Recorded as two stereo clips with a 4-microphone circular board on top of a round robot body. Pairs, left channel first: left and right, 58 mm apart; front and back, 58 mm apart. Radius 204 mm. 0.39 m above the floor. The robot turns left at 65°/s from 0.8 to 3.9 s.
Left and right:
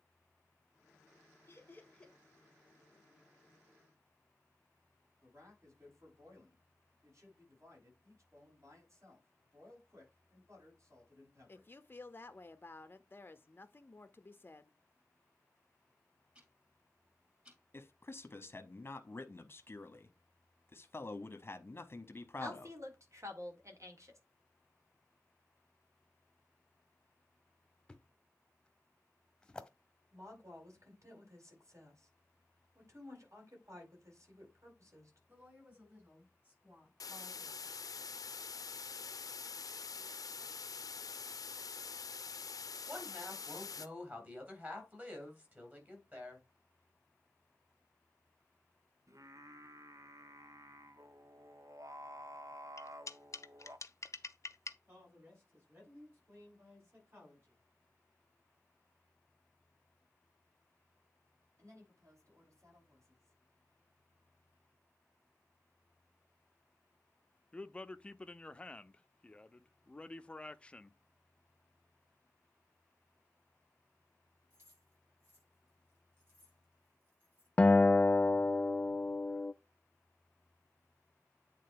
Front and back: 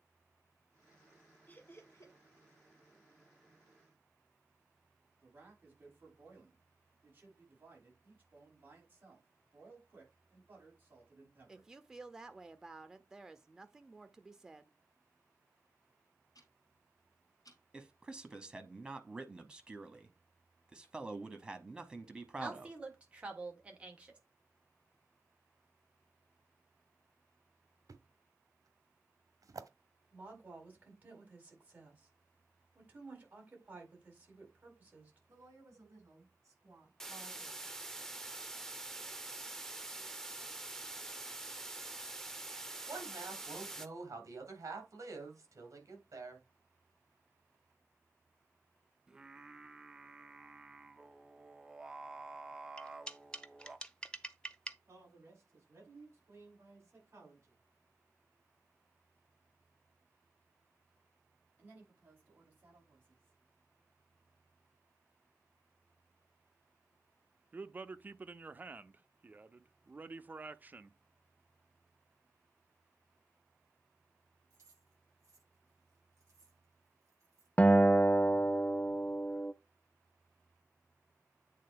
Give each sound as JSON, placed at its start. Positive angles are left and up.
{"t": 1.5, "sound": "laughter", "azimuth_deg": 55, "distance_m": 1.9}
{"t": 5.2, "sound": "a man speaking", "azimuth_deg": -125, "distance_m": 5.0}
{"t": 11.5, "sound": "a woman speaking", "azimuth_deg": 105, "distance_m": 0.9}
{"t": 16.4, "sound": "ticking", "azimuth_deg": -20, "distance_m": 2.5}
{"t": 17.7, "sound": "a man speaking", "azimuth_deg": 110, "distance_m": 1.2}
{"t": 22.4, "sound": "a woman speaking", "azimuth_deg": -110, "distance_m": 2.5}
{"t": 27.9, "sound": "a thud", "azimuth_deg": 165, "distance_m": 1.0}
{"t": 30.1, "sound": "a woman speaking", "azimuth_deg": -120, "distance_m": 4.5}
{"t": 35.3, "sound": "a woman speaking", "azimuth_deg": -150, "distance_m": 7.0}
{"t": 37.0, "sound": "a hiss", "azimuth_deg": 85, "distance_m": 0.7}
{"t": 42.9, "sound": "a woman speaking", "azimuth_deg": -150, "distance_m": 3.5}
{"t": 49.1, "sound": "singing", "azimuth_deg": -100, "distance_m": 1.0}
{"t": 52.8, "sound": "cutlery clinking", "azimuth_deg": 75, "distance_m": 0.9}
{"t": 54.9, "sound": "a man speaking", "azimuth_deg": -135, "distance_m": 6.5}
{"t": 61.6, "sound": "a woman speaking", "azimuth_deg": -125, "distance_m": 4.5}
{"t": 67.5, "sound": "a man speaking", "azimuth_deg": 145, "distance_m": 0.8}
{"t": 74.5, "sound": "keys jangling", "azimuth_deg": -145, "distance_m": 6.0}
{"t": 77.6, "sound": "a guitar", "azimuth_deg": 40, "distance_m": 0.5}